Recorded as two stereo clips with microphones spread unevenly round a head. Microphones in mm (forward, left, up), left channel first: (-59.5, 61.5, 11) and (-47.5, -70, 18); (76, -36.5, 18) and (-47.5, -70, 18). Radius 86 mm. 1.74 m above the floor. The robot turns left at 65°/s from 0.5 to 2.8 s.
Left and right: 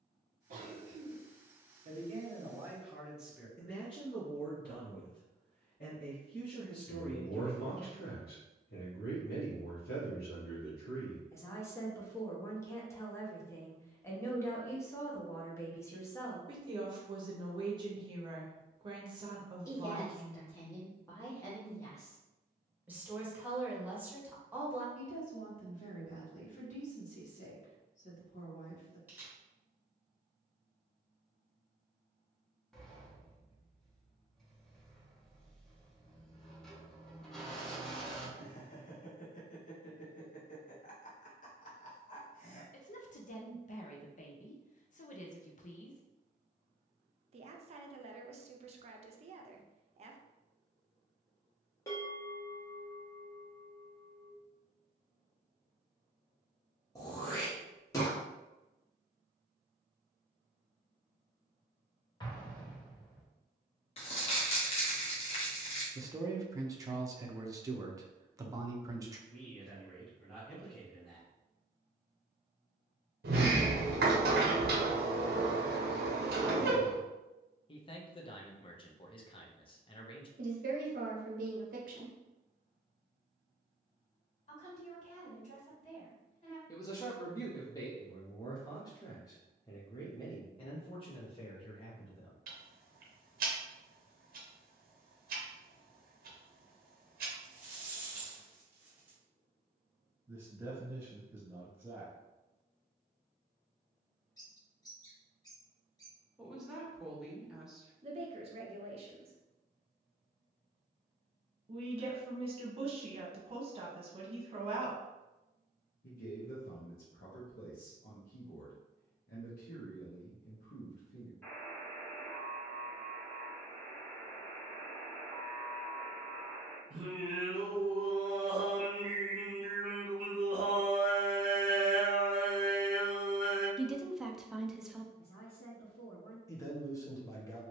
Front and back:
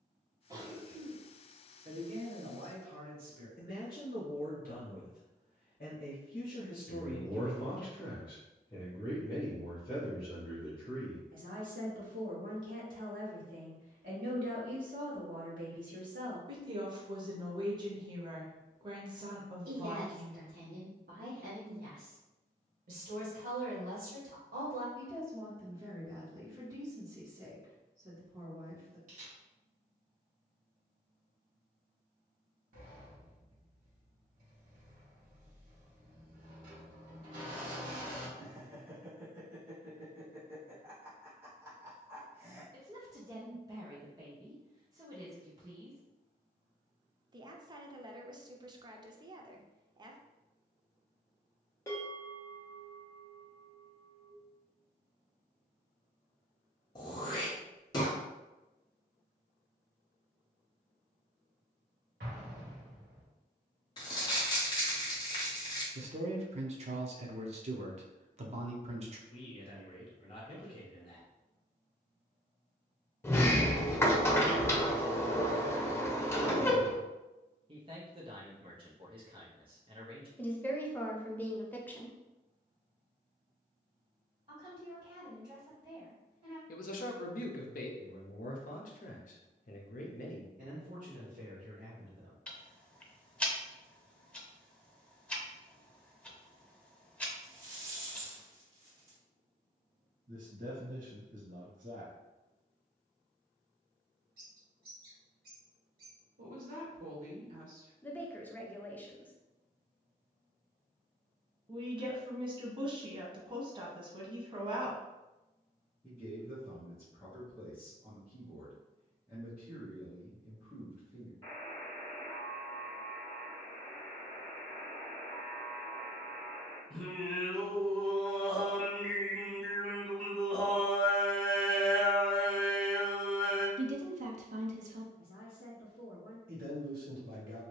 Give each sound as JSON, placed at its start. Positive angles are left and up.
{"t": 0.5, "sound": "a cough", "azimuth_deg": -100, "distance_m": 1.4}
{"t": 1.9, "sound": "a man speaking", "azimuth_deg": -105, "distance_m": 1.2}
{"t": 3.6, "sound": "a man speaking", "azimuth_deg": 60, "distance_m": 1.1}
{"t": 6.9, "sound": "a man speaking", "azimuth_deg": 75, "distance_m": 1.1}
{"t": 11.3, "sound": "a woman speaking", "azimuth_deg": 165, "distance_m": 1.1}
{"t": 16.5, "sound": "a woman speaking", "azimuth_deg": -125, "distance_m": 0.8}
{"t": 19.6, "sound": "a woman speaking", "azimuth_deg": 165, "distance_m": 1.2}
{"t": 22.9, "sound": "a woman speaking", "azimuth_deg": -160, "distance_m": 1.4}
{"t": 24.9, "sound": "a woman speaking", "azimuth_deg": 125, "distance_m": 1.5}
{"t": 29.1, "sound": "a camera shutter", "azimuth_deg": -155, "distance_m": 1.3}
{"t": 32.7, "sound": "a sliding door", "azimuth_deg": -175, "distance_m": 1.2}
{"t": 38.4, "sound": "laughter", "azimuth_deg": 120, "distance_m": 1.0}
{"t": 42.7, "sound": "a woman speaking", "azimuth_deg": 125, "distance_m": 0.7}
{"t": 47.3, "sound": "a woman speaking", "azimuth_deg": -110, "distance_m": 0.6}
{"t": 51.9, "sound": "a bell", "azimuth_deg": 50, "distance_m": 0.8}
{"t": 57.0, "sound": "throat clearing", "azimuth_deg": 40, "distance_m": 0.8}
{"t": 62.2, "sound": "an explosion", "azimuth_deg": 155, "distance_m": 1.1}
{"t": 64.0, "sound": "crumpling", "azimuth_deg": 65, "distance_m": 0.7}
{"t": 66.0, "sound": "a man speaking", "azimuth_deg": -145, "distance_m": 0.7}
{"t": 69.3, "sound": "a man speaking", "azimuth_deg": 10, "distance_m": 0.7}
{"t": 73.2, "sound": "a sliding door", "azimuth_deg": -55, "distance_m": 0.7}
{"t": 77.7, "sound": "a man speaking", "azimuth_deg": 140, "distance_m": 0.6}
{"t": 80.4, "sound": "a woman speaking", "azimuth_deg": -60, "distance_m": 0.7}
{"t": 84.5, "sound": "a woman speaking", "azimuth_deg": 130, "distance_m": 1.9}
{"t": 86.7, "sound": "a man speaking", "azimuth_deg": 25, "distance_m": 0.5}
{"t": 88.0, "sound": "a man speaking", "azimuth_deg": 25, "distance_m": 0.6}
{"t": 90.6, "sound": "a man speaking", "azimuth_deg": 145, "distance_m": 0.8}
{"t": 92.5, "sound": "ticking", "azimuth_deg": -65, "distance_m": 0.7}
{"t": 97.4, "sound": "a rattle", "azimuth_deg": -140, "distance_m": 1.0}
{"t": 100.3, "sound": "a man speaking", "azimuth_deg": -155, "distance_m": 1.7}
{"t": 104.4, "sound": "a bird", "azimuth_deg": 155, "distance_m": 1.6}
{"t": 106.4, "sound": "a woman speaking", "azimuth_deg": -170, "distance_m": 1.3}
{"t": 108.0, "sound": "a woman speaking", "azimuth_deg": -55, "distance_m": 0.6}
{"t": 111.7, "sound": "a woman speaking", "azimuth_deg": -120, "distance_m": 1.0}
{"t": 116.0, "sound": "a man speaking", "azimuth_deg": 105, "distance_m": 0.9}
{"t": 121.4, "sound": "a buzzer", "azimuth_deg": 30, "distance_m": 1.3}
{"t": 126.9, "sound": "singing", "azimuth_deg": -65, "distance_m": 1.2}
{"t": 133.8, "sound": "a woman speaking", "azimuth_deg": -170, "distance_m": 0.5}
{"t": 135.2, "sound": "a woman speaking", "azimuth_deg": 60, "distance_m": 0.6}
{"t": 136.5, "sound": "a man speaking", "azimuth_deg": 165, "distance_m": 1.1}